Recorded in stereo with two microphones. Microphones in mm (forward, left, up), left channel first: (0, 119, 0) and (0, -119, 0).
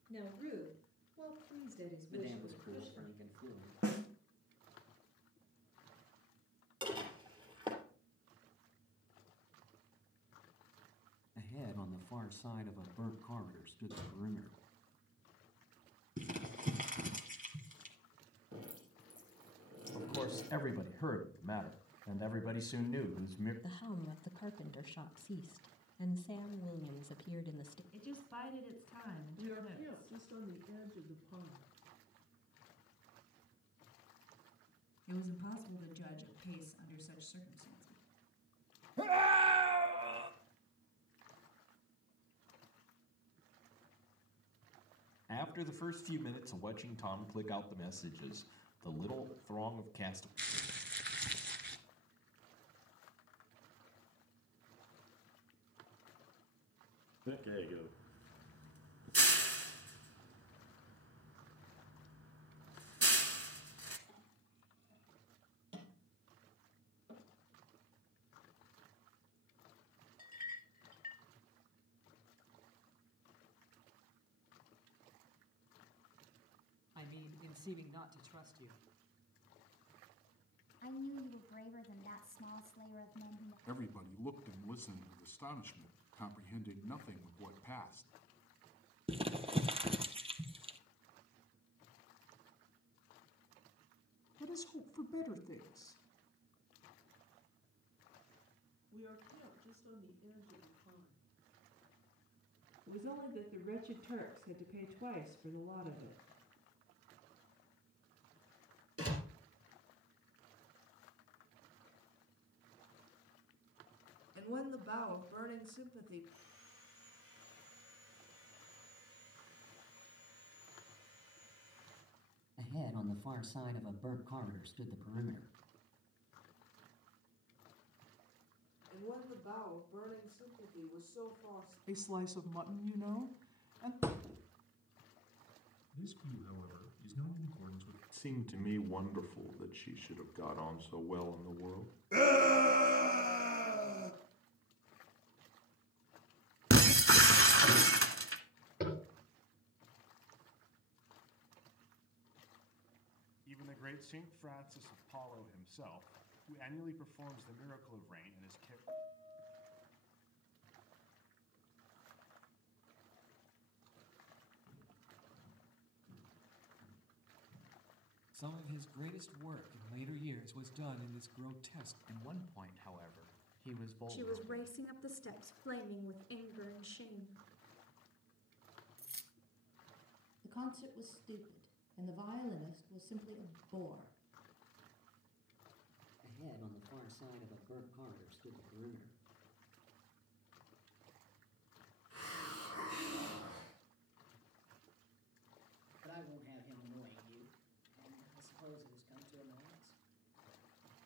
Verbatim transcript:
Now Ruth, while pleased at his wish for a cushion, ahead on the far side of a burnt corridor stood the perimeter. Of course, everybody heard of the matter, and everybody soon knew whose mir- The hum of the carpenter shop ceased, and Sam Williams appeared in the stage. It just bided its time. We are camped just on the edge of the pond. It was impossible to judge a pace under such circumstances. After the first few minutes of watching Tom click out the messages, the little throng of castaways There you go. I mean, in seeming not to trust you. I knew you were braver than that small slayer of men who... Everybody looked and listened with astonishment, comprehending nothing of what passed. Let us hope for better things. We are camped just on the edge of the pond. It was only that the wretched Turks had to pay twice for the lot of it. And when the bow of burning sympathy ahead on the far side of a burnt corridor stood the perimeter. And when the bow of burning sympathy was so far... A slice of mutton, you know, and... This view, however, is not in accordance with... It seemed to me wonderful that she should have got on so well in the world. Even the great Saint Francis of Paolo himself, who annually performs the miracle of rain and is kept... Some of his greatest work in later years was done in this grotesque. At one point, however, he was vulnerable. She was racing up the steps, flaming with anger and shame. The concert was stupid, and the violinist was simply a bore. Ahead, on the far side of a burnt corridor, stood the perimeter. But I won't have him annoying you. I suppose it has come to annoyance.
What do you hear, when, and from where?
0.1 s a woman speaking: 20° right (ahead or behind), 3.5 m; by 3.1 s 70° right (ahead or behind), 5.5 m
2.1 s a man speaking: 55° right (ahead or behind), 4.5 m
3.8 s a snare drum: 65° right (ahead or behind), 2.5 m
6.8 s dishes clattering: 20° right (ahead or behind), 2.5 m
11.3 s a man speaking: 10° left (ahead or behind), 1.2 m
13.9 s a door slam: 50° right (ahead or behind), 5.5 m
16.2 s crumpling: 35° right (ahead or behind), 1.6 m
18.5 s dripping: 70° right (ahead or behind), 6 m
19.9 s a man speaking: 15° left (ahead or behind), 1.1 m
23.6 s a woman speaking: 20° left (ahead or behind), 1.0 m
27.9 s a woman speaking: 5° right (ahead or behind), 2.5 m
29.4 s a woman speaking: 50° right (ahead or behind), 2.5 m
35.1 s a woman speaking: 40° left (ahead or behind), 2.0 m
39.0 s a scream: 25° right (ahead or behind), 1.0 m
45.3 s a man speaking: 15° left (ahead or behind), 1.2 m
50.4 s crumpling: 45° right (ahead or behind), 0.9 m
57.3 s a rattle: 65° right (ahead or behind), 1.1 m
64.1 s a clink: 50° right (ahead or behind), 3.5 m
70.2 s a clink: 35° left (ahead or behind), 0.6 m
77.0 s a man speaking: 15° right (ahead or behind), 1.5 m
80.8 s a woman speaking: 40° left (ahead or behind), 1.3 m
83.7 s a man speaking: 10° left (ahead or behind), 1.4 m
89.1 s crumpling: 25° right (ahead or behind), 1.0 m
94.4 s a woman speaking: 15° left (ahead or behind), 1.4 m
98.9 s a woman speaking: 60° right (ahead or behind), 5.5 m
102.9 s a woman speaking: 40° right (ahead or behind), 1.6 m
109.0 s a door slam: 65° right (ahead or behind), 2.5 m
114.3 s a woman speaking: 50° right (ahead or behind), 2 m
116.3 s sawing: 60° right (ahead or behind), 6 m
122.6 s a man speaking: 20° right (ahead or behind), 1.6 m
128.9 s a woman speaking: 70° right (ahead or behind), 6.5 m
131.9 s a woman speaking: 15° right (ahead or behind), 1.3 m
134.0 s a thud: 10° right (ahead or behind), 0.7 m
135.9 s a man speaking: 55° left (ahead or behind), 2.5 m
138.1 s a man speaking: 5° left (ahead or behind), 1.6 m
142.1 s a shout: 35° right (ahead or behind), 2 m
146.7 s breaking glass: 60° right (ahead or behind), 0.9 m
148.8 s tapping: 40° right (ahead or behind), 4.5 m
153.5 s a man speaking: 5° left (ahead or behind), 1.1 m
158.9 s a piano: 25° right (ahead or behind), 0.9 m
164.7 s footsteps: 85° right, 8 m
168.3 s a man speaking: 20° right (ahead or behind), 1.0 m
172.1 s a man speaking: 5° left (ahead or behind), 1.2 m
174.1 s a woman speaking: 55° left (ahead or behind), 1.7 m
179.0 s keys jangling: 40° right (ahead or behind), 0.8 m
180.4 s a woman speaking: 20° right (ahead or behind), 3.5 m
186.2 s a man speaking: 30° right (ahead or behind), 3 m
192.1 s a hiss: 70° right (ahead or behind), 5 m
196.0 s a man speaking: 45° right (ahead or behind), 4.5 m